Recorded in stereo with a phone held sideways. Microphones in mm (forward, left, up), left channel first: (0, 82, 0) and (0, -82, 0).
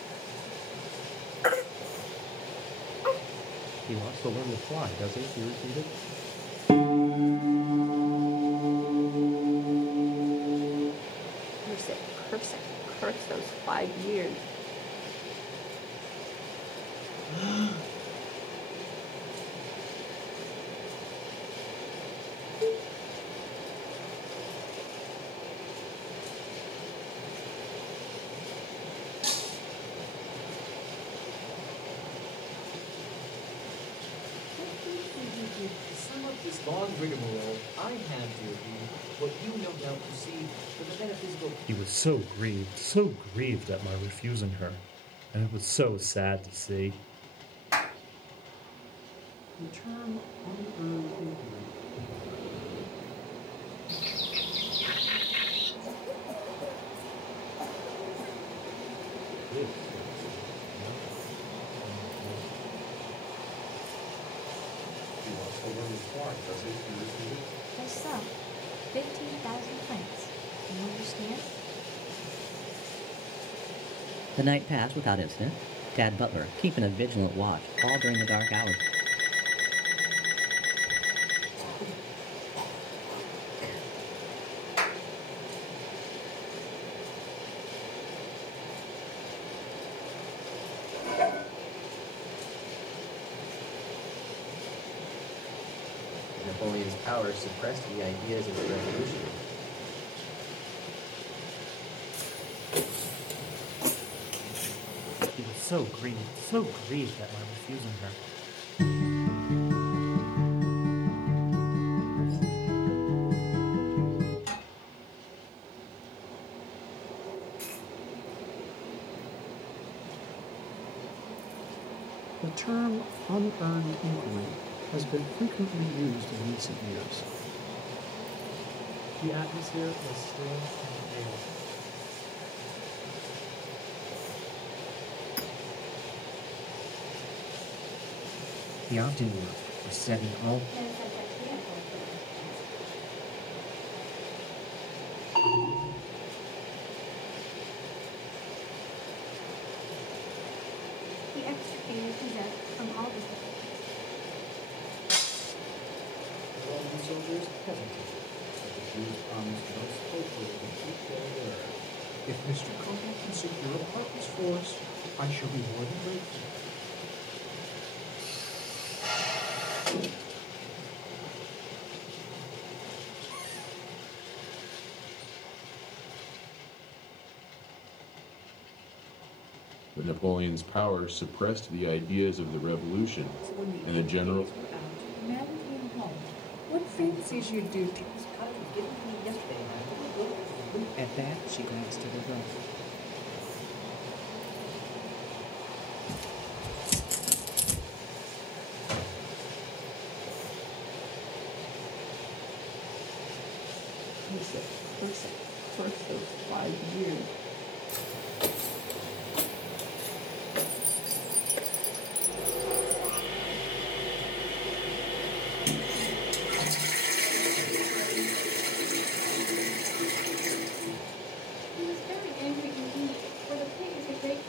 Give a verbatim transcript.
He wants to learn to fly, doesn't he? He repeated. Curse it, curse it, curse those five years. Long rigmarole, I have, dear Dean, what you no doubt perceive for the metaphysical... He was so grieved, so grieved at my refusing her, and it was so sad to see. The term unearned influence. Just so. Fifteen thousand planks. Do you understand? The night passed without incident, Dad Butler keeping a vigilant watch all during the dark hours. Napoleon's power suppressed the ideas of the revolution. He was so grieved, so grieved at my refusing her. The term unearned inquiry has been frequently used in recent years. The atmosphere was still in the air. He often worked for setting all... He extricated Cosette from all difficulties. The soldiers hesitated, but the Jews promised most hopefully to keep their word. If Mister Cobble can secure apartments for us, I shall be more than grateful. But Napoleon's power suppressed the ideas of the revolution, and the general... What fancies you do? This cottage was given to me yesterday, and I really will. At that, she glanced at her brother. Curse it, curse it, curse those five years.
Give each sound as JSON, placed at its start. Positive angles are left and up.
{"t": 1.4, "sound": "a baby crying", "side_deg": 15, "distance_m": 1.5}
{"t": 3.9, "sound": "a man speaking", "side_deg": -5, "distance_m": 0.7}
{"t": 6.7, "sound": "a piano", "side_deg": -35, "distance_m": 0.8}
{"t": 11.7, "sound": "a woman speaking", "side_deg": 10, "distance_m": 0.9}
{"t": 17.3, "sound": "a gasp", "side_deg": 40, "distance_m": 0.7}
{"t": 22.6, "sound": "a cowbell", "side_deg": -15, "distance_m": 1.7}
{"t": 29.2, "sound": "breaking glass", "side_deg": -35, "distance_m": 1.9}
{"t": 34.6, "sound": "a woman speaking", "side_deg": 35, "distance_m": 3.0}
{"t": 35.9, "sound": "a man speaking", "side_deg": 20, "distance_m": 3.5}
{"t": 41.7, "sound": "a man speaking", "side_deg": -65, "distance_m": 0.7}
{"t": 47.7, "sound": "a clap", "side_deg": -20, "distance_m": 2.5}
{"t": 49.6, "sound": "a man speaking", "side_deg": 50, "distance_m": 5.5}
{"t": 52.0, "sound": "breathing", "side_deg": 40, "distance_m": 3.0}
{"t": 53.9, "sound": "a bird", "side_deg": 45, "distance_m": 1.7}
{"t": 55.8, "sound": "a cough", "side_deg": 0, "distance_m": 1.0}
{"t": 59.5, "sound": "a man speaking", "side_deg": -70, "distance_m": 0.9}
{"t": 65.2, "sound": "a man speaking", "side_deg": 25, "distance_m": 5.0}
{"t": 67.8, "sound": "a woman speaking", "side_deg": 20, "distance_m": 1.9}
{"t": 74.4, "sound": "a man speaking", "side_deg": -60, "distance_m": 0.5}
{"t": 77.8, "sound": "an alarm clock", "side_deg": 10, "distance_m": 2.0}
{"t": 81.6, "sound": "throat clearing", "side_deg": 50, "distance_m": 2.0}
{"t": 84.8, "sound": "a clap", "side_deg": 35, "distance_m": 4.5}
{"t": 90.9, "sound": "dishes clattering", "side_deg": 65, "distance_m": 1.6}
{"t": 96.4, "sound": "a man speaking", "side_deg": 20, "distance_m": 2.5}
{"t": 98.5, "sound": "an explosion", "side_deg": 5, "distance_m": 3.0}
{"t": 102.1, "sound": "footsteps", "side_deg": -45, "distance_m": 1.9}
{"t": 105.4, "sound": "a man speaking", "side_deg": -10, "distance_m": 1.0}
{"t": 108.8, "sound": "a guitar", "side_deg": 55, "distance_m": 3.5}
{"t": 114.5, "sound": "dishes clattering", "side_deg": 45, "distance_m": 3.5}
{"t": 117.6, "sound": "a dropped coin", "side_deg": 10, "distance_m": 3.5}
{"t": 122.4, "sound": "a man speaking", "side_deg": -25, "distance_m": 0.7}
{"t": 129.2, "sound": "a man speaking", "side_deg": -25, "distance_m": 0.8}
{"t": 135.4, "sound": "hammering", "side_deg": -10, "distance_m": 2.5}
{"t": 138.9, "sound": "a man speaking", "side_deg": 75, "distance_m": 1.5}
{"t": 140.7, "sound": "a woman speaking", "side_deg": 25, "distance_m": 6.0}
{"t": 145.3, "sound": "an alarm", "side_deg": 20, "distance_m": 3.5}
{"t": 151.3, "sound": "a woman speaking", "side_deg": 20, "distance_m": 3.0}
{"t": 155.1, "sound": "breaking glass", "side_deg": 10, "distance_m": 3.0}
{"t": 156.6, "sound": "a man speaking", "side_deg": 35, "distance_m": 3.0}
{"t": 162.3, "sound": "a man speaking", "side_deg": 40, "distance_m": 2.5}
{"t": 168.2, "sound": "a pop", "side_deg": 5, "distance_m": 3.0}
{"t": 173.3, "sound": "a cupboard door", "side_deg": 40, "distance_m": 5.5}
{"t": 180.0, "sound": "a man speaking", "side_deg": 40, "distance_m": 0.8}
{"t": 183.4, "sound": "a woman speaking", "side_deg": 55, "distance_m": 4.5}
{"t": 186.7, "sound": "a woman speaking", "side_deg": 70, "distance_m": 1.3}
{"t": 188.1, "sound": "a man speaking", "side_deg": 50, "distance_m": 3.5}
{"t": 191.0, "sound": "a man speaking", "side_deg": 50, "distance_m": 0.6}
{"t": 196.1, "sound": "tearing paper", "side_deg": 35, "distance_m": 1.7}
{"t": 198.9, "sound": "a door slam", "side_deg": 35, "distance_m": 3.5}
{"t": 204.1, "sound": "a woman speaking", "side_deg": -40, "distance_m": 0.9}
{"t": 207.9, "sound": "footsteps", "side_deg": 20, "distance_m": 1.5}
{"t": 210.6, "sound": "keys jangling", "side_deg": -25, "distance_m": 0.5}
{"t": 212.3, "sound": "sawing", "side_deg": 30, "distance_m": 5.0}
{"t": 215.7, "sound": "a toilet flushing", "side_deg": -75, "distance_m": 1.3}
{"t": 221.8, "sound": "a woman speaking", "side_deg": 30, "distance_m": 5.0}